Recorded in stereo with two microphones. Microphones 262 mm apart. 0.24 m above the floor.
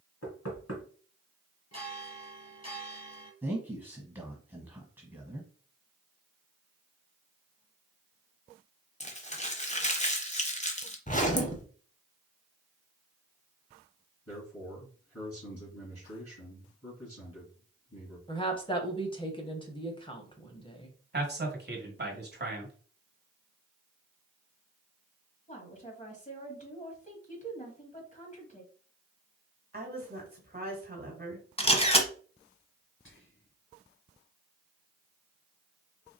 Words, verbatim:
Thank you, said Dot and Tot together. Therefore, Harrison's administration represented neither. Perhaps that will be taken into the account one day. Half suffocated by his triumph. Why, whatever I say or do or think, you do nothing but contradict. I was not surprised, however.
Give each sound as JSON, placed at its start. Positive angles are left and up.
{"t": 0.2, "sound": "knocking", "side_deg": 60, "distance_m": 2.0}
{"t": 1.7, "sound": "a bell", "side_deg": 85, "distance_m": 1.9}
{"t": 3.4, "sound": "a man speaking", "side_deg": -5, "distance_m": 1.5}
{"t": 9.0, "sound": "crumpling", "side_deg": 25, "distance_m": 0.9}
{"t": 11.1, "sound": "a zipper", "side_deg": 30, "distance_m": 0.9}
{"t": 14.3, "sound": "a man speaking", "side_deg": 60, "distance_m": 2.5}
{"t": 18.3, "sound": "a woman speaking", "side_deg": 20, "distance_m": 1.0}
{"t": 21.1, "sound": "a man speaking", "side_deg": -40, "distance_m": 1.3}
{"t": 25.5, "sound": "a woman speaking", "side_deg": 25, "distance_m": 1.6}
{"t": 29.7, "sound": "a woman speaking", "side_deg": -35, "distance_m": 1.8}
{"t": 31.6, "sound": "a camera shutter", "side_deg": 20, "distance_m": 0.8}
{"t": 33.0, "sound": "whispering", "side_deg": 50, "distance_m": 1.4}